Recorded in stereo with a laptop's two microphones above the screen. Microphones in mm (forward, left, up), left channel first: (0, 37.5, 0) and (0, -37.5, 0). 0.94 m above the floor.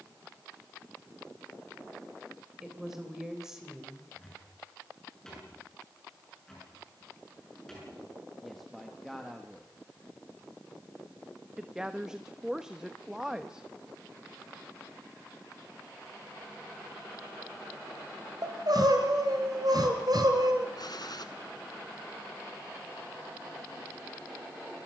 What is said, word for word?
It was a weird scene. Yes, by God I would. It gathers its forces, it flies.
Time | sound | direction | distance
2.6 | a woman speaking | 5° right (ahead or behind) | 3.5 m
4.1 | a cupboard door | 10° left (ahead or behind) | 8.5 m
8.4 | a man speaking | centre (ahead or behind) | 1.7 m
11.6 | a woman speaking | 10° right (ahead or behind) | 1.0 m
18.4 | crying | 60° right (ahead or behind) | 3 m
20.8 | a gunshot | 65° left (ahead or behind) | 1.7 m